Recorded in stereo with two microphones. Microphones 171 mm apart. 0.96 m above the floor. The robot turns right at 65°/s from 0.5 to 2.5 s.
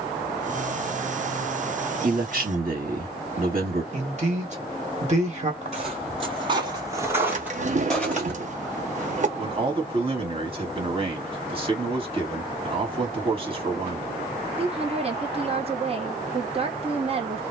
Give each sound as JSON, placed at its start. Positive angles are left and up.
{"t": 2.0, "sound": "a man speaking", "azimuth_deg": -110, "distance_m": 1.4}
{"t": 3.9, "sound": "a man speaking", "side_deg": -45, "distance_m": 1.2}
{"t": 5.6, "sound": "footsteps", "side_deg": -45, "distance_m": 1.6}
{"t": 7.3, "sound": "a drawer", "side_deg": -50, "distance_m": 0.6}
{"t": 9.4, "sound": "a man speaking", "side_deg": -35, "distance_m": 1.4}
{"t": 14.6, "sound": "a woman speaking", "side_deg": -40, "distance_m": 0.8}